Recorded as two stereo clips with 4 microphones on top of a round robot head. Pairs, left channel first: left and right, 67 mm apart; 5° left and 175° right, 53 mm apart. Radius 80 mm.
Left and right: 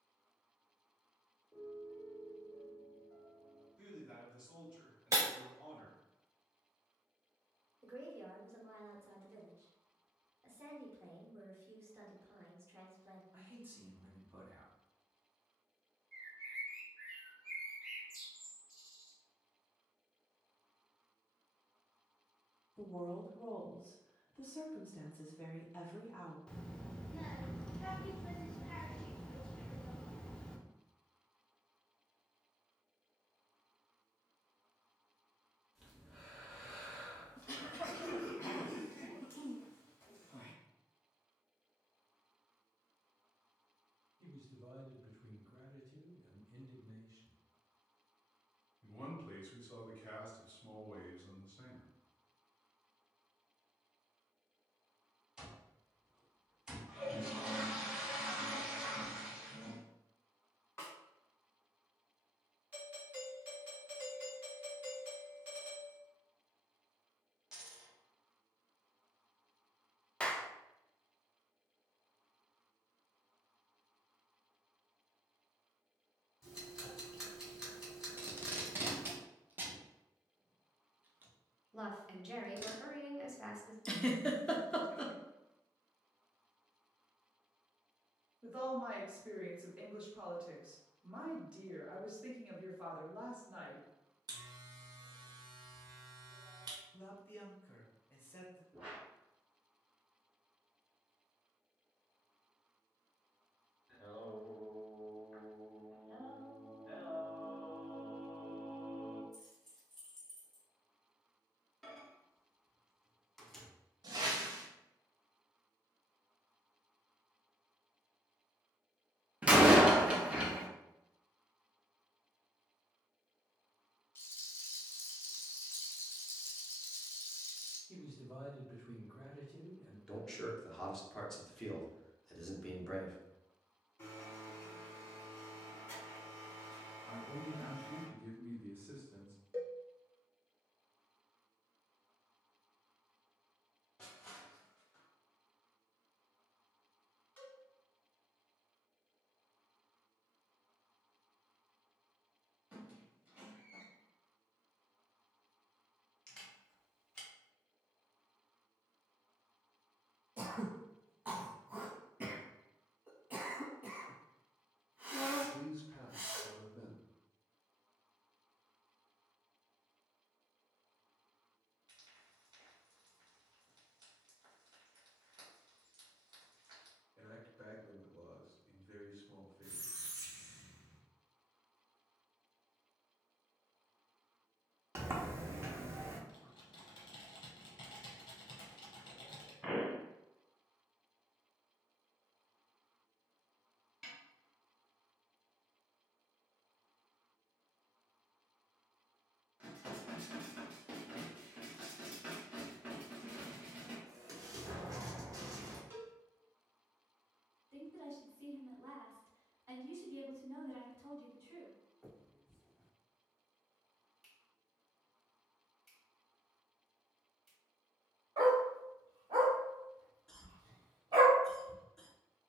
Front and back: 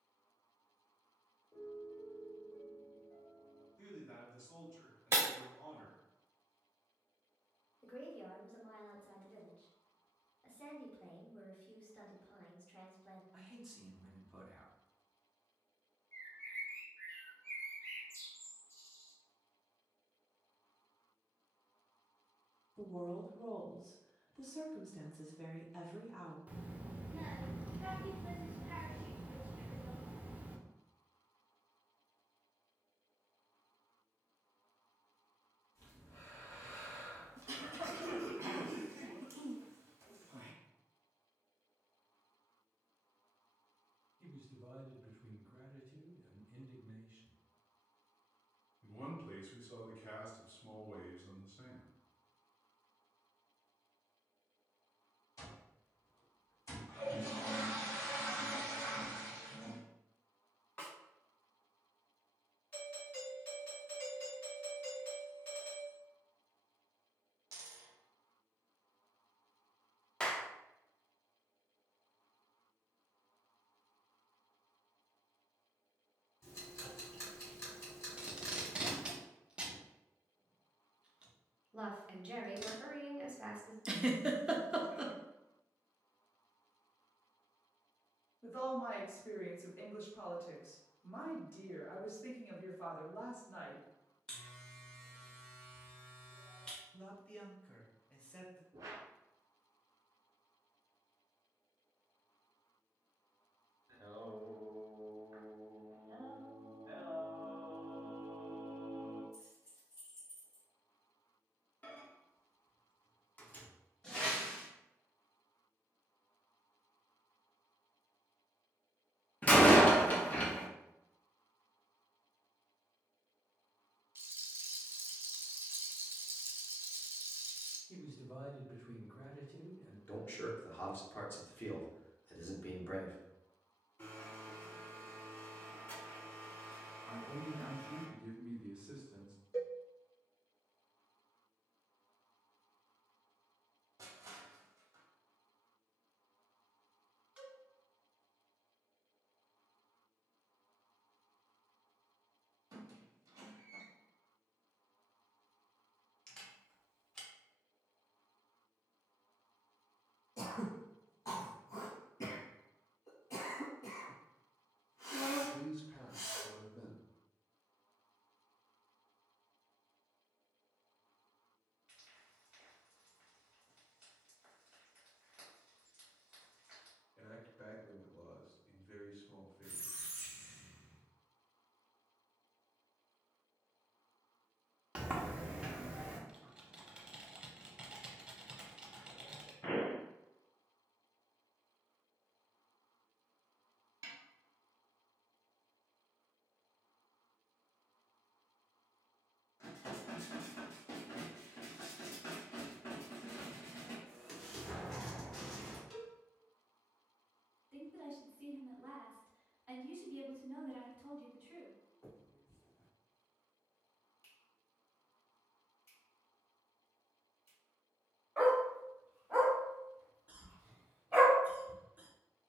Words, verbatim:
Clearly that of the soldier, and of honor. The graveyard was a mile outside the village. A sandy plain where a few stunted pines transplanted. I hate seeing women put out. The world rolls. The circumstances vary every hour. None. Traffic blizzard's parachute feels trivial. He was divided between gratitude and indignation. In one place we saw the cast of small waves on the sand. Luff and Jerry were hurrying as fast as With all my experience of English politics, my dear, I was thinking of your father last night. Pull up the anchor and set the... Hello. He was divided between gratitude and... Don't shirk the hottest parts of the field. It isn't being brave. I only ask you to give me the assistance. Please pass for a minute. Enact bag limit laws in very small figures. Think that I should see him at last, and you should be able to know that I have told you the truth.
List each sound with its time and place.
1.5 s a piano: 20° left, 1.6 m
3.8 s a man speaking: 25° right, 1.6 m
5.1 s breaking glass: 130° right, 1.1 m
7.8 s a woman speaking: 50° right, 1.2 m
13.3 s a man speaking: 95° right, 1.1 m
16.1 s a bird: 5° right, 1.7 m
22.8 s a woman speaking: 80° left, 1.2 m
26.5 s a child speaking: 155° left, 0.6 m
35.8 s breathing: 5° right, 1.1 m
37.4 s throat clearing: 155° left, 0.7 m
44.2 s a man speaking: 115° right, 1.5 m
48.8 s a man speaking: 30° left, 1.7 m
55.4 s an alarm clock: 10° right, 1.4 m
56.9 s a toilet flushing: 20° right, 2.0 m
60.8 s a snare drum: 40° left, 1.6 m
62.7 s a doorbell: 35° right, 1.7 m
67.5 s a dropped coin: 170° right, 0.7 m
70.2 s a clap: 45° left, 0.5 m
76.4 s ticking: 10° right, 1.9 m
78.2 s tape being pulled: 120° right, 0.7 m
81.7 s a woman speaking: 155° right, 1.0 m
83.8 s a giggle: 140° left, 0.6 m
88.4 s a woman speaking: 20° right, 1.2 m
94.3 s a buzzer: 75° right, 0.5 m
96.9 s a man speaking: 55° left, 0.9 m
98.7 s a whoosh: 165° right, 0.8 m
103.9 s singing: straight behind, 0.8 m
109.3 s keys jangling: 5° left, 1.5 m
111.8 s a microwave: 10° left, 0.8 m
114.0 s a whoosh: 75° right, 0.7 m
119.4 s a door slam: 30° right, 0.7 m
124.2 s a rattle: 140° left, 0.6 m
127.9 s a man speaking: 5° left, 1.1 m
130.1 s a man speaking: 10° left, 1.0 m
134.0 s a blender: 35° left, 1.8 m
137.1 s a man speaking: 120° right, 1.2 m
139.5 s a cowbell: 35° right, 0.7 m
144.0 s crushing: 170° left, 0.8 m
147.4 s a cowbell: 135° left, 1.2 m
152.7 s a squeak: 160° right, 0.7 m
156.3 s a camera shutter: 40° left, 1.3 m
160.4 s throat clearing: 25° right, 0.8 m
165.4 s a man speaking: 60° left, 0.8 m
171.9 s frying: 95° right, 1.2 m
177.2 s a man speaking: 55° right, 1.4 m
179.6 s a squeak: 100° right, 1.4 m
184.9 s a sliding door: 115° right, 0.6 m
186.3 s typing on a keyboard: 110° left, 0.5 m
189.6 s a pop: 5° right, 1.6 m
194.0 s a snare drum: straight behind, 0.8 m
199.6 s dishes clattering: 25° right, 1.0 m
204.1 s an explosion: 80° right, 1.0 m
205.9 s a cowbell: 85° right, 1.0 m
207.7 s a woman speaking: 120° right, 1.6 m
212.0 s a finger snap: straight ahead, 1.9 m
218.4 s a dog barking: 100° right, 1.2 m
220.3 s a cough: 165° left, 0.8 m